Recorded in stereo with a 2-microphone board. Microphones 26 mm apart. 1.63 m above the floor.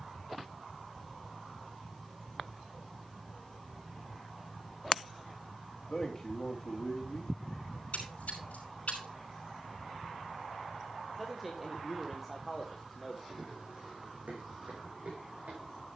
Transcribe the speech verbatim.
Thank you, Lord, for leading me. Doesn't take any Buhler psychologist to know this.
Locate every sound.
5.9 s a man speaking: 25° left (ahead or behind), 3 m
7.7 s a splash: 70° left (ahead or behind), 5 m
11.2 s a man speaking: 10° right (ahead or behind), 1.5 m
13.3 s running footsteps: 50° right (ahead or behind), 4 m; by 15.9 s 65° right (ahead or behind), 7.5 m